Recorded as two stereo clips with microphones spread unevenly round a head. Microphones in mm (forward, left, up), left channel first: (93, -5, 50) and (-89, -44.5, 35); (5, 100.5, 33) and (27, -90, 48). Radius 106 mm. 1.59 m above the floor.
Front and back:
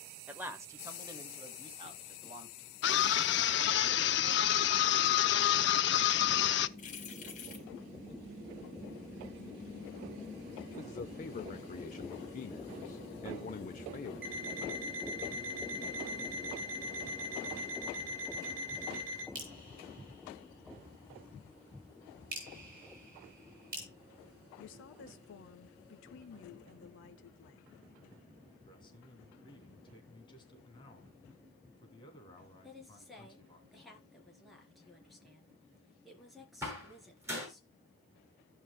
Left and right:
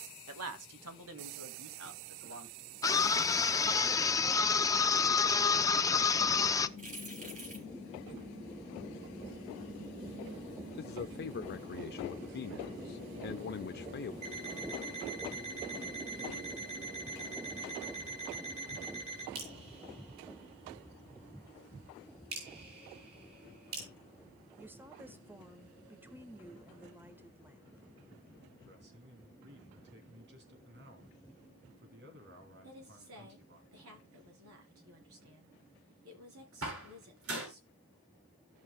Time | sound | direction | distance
0.3 | a man speaking | 85° right | 1.5 m
2.8 | a scream | 25° left | 0.6 m
6.8 | keys jangling | 35° right | 3.5 m
10.8 | a man speaking | 65° left | 0.5 m
14.2 | an alarm clock | 140° right | 4.5 m
19.4 | dripping | 125° right | 5.5 m
24.6 | a woman speaking | 5° right | 1.1 m
28.6 | a man speaking | 55° right | 3 m
32.6 | a woman speaking | 80° right | 4 m
36.6 | a door slam | 90° right | 7 m